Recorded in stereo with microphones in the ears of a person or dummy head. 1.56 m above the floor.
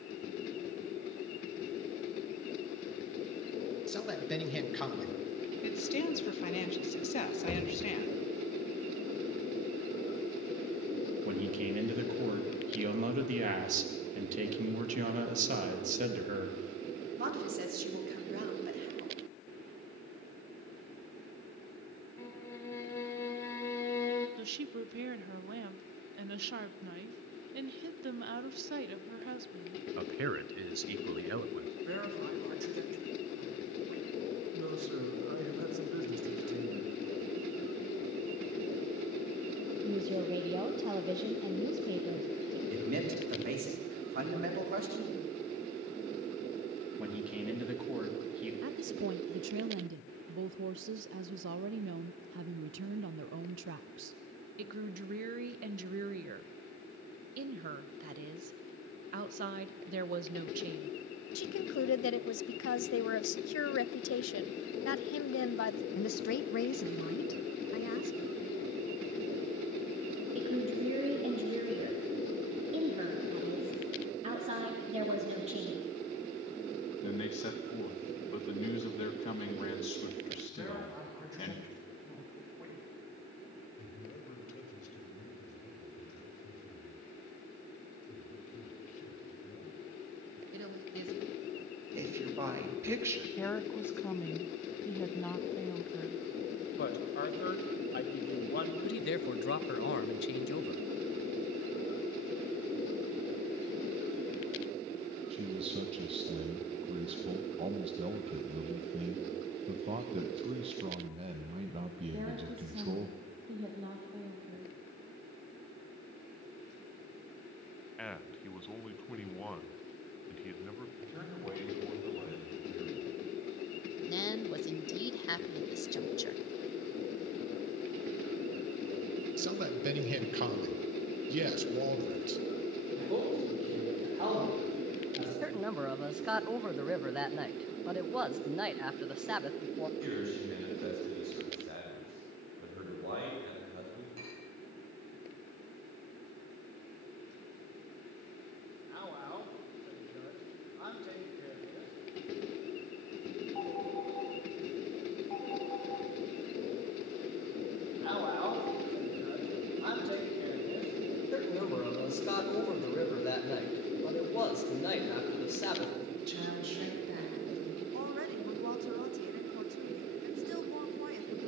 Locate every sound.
3.9 s a man speaking: centre (ahead or behind), 2.5 m
5.6 s a woman speaking: 40° left (ahead or behind), 2.5 m
7.5 s knocking: 5° left (ahead or behind), 3.5 m
11.2 s a man speaking: 50° right (ahead or behind), 3 m
17.2 s a woman speaking: 60° right (ahead or behind), 4 m
22.2 s a violin: 10° left (ahead or behind), 1.4 m
24.4 s a woman speaking: 65° right (ahead or behind), 0.9 m
30.0 s a man speaking: 60° right (ahead or behind), 0.8 m
31.8 s a man speaking: 85° right, 4 m
34.5 s a man speaking: 85° right, 2.5 m
39.8 s a woman speaking: 25° right (ahead or behind), 1.5 m
42.7 s a man speaking: 50° right (ahead or behind), 4 m
47.0 s a man speaking: 10° right (ahead or behind), 3 m
48.6 s a woman speaking: 80° right, 0.5 m
54.6 s a woman speaking: 60° right (ahead or behind), 1.0 m
61.4 s a woman speaking: 75° left (ahead or behind), 0.5 m
65.9 s a woman speaking: 55° left (ahead or behind), 0.8 m
70.3 s a woman speaking: 35° right (ahead or behind), 3.5 m
77.0 s a man speaking: 35° left (ahead or behind), 2 m
80.5 s a man speaking: 20° right (ahead or behind), 7 m
83.8 s a man speaking: 40° left (ahead or behind), 5.5 m
90.5 s a woman speaking: 80° right, 2.5 m
92.0 s a woman speaking: 20° right (ahead or behind), 3.5 m
93.4 s a woman speaking: 10° left (ahead or behind), 0.9 m
96.8 s a woman speaking: 50° left (ahead or behind), 2 m
98.8 s a man speaking: 65° left (ahead or behind), 1.0 m
105.3 s a man speaking: 40° right (ahead or behind), 1.5 m
112.1 s a woman speaking: 25° right (ahead or behind), 3 m
118.0 s a man speaking: 5° left (ahead or behind), 1.2 m
121.0 s a man speaking: 20° right (ahead or behind), 8 m
124.1 s a woman speaking: 20° left (ahead or behind), 0.9 m
129.4 s a man speaking: 55° right (ahead or behind), 1.8 m
133.0 s a man speaking: 35° right (ahead or behind), 5 m
135.4 s a man speaking: 5° right (ahead or behind), 0.8 m
140.0 s a man speaking: 55° right (ahead or behind), 8 m
144.2 s a clink: 40° right (ahead or behind), 6.5 m
148.9 s a man speaking: 20° right (ahead or behind), 4.5 m
153.6 s a phone ringing: 10° left (ahead or behind), 8 m
158.0 s a man speaking: 30° right (ahead or behind), 5.5 m
161.3 s a man speaking: 10° left (ahead or behind), 5.5 m
166.2 s a woman speaking: 70° right (ahead or behind), 7 m
167.9 s a woman speaking: 70° right (ahead or behind), 1.8 m